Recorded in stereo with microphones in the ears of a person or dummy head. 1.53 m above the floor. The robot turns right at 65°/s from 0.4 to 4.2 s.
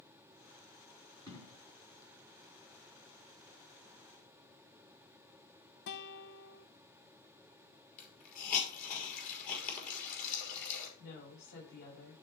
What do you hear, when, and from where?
1.3 s an explosion: 15° right (ahead or behind), 1.8 m; by 1.6 s 30° right (ahead or behind), 1.8 m
5.9 s a guitar: 60° left (ahead or behind), 1.0 m
8.0 s a hiss: 45° left (ahead or behind), 3 m
11.0 s a woman speaking: 55° left (ahead or behind), 6 m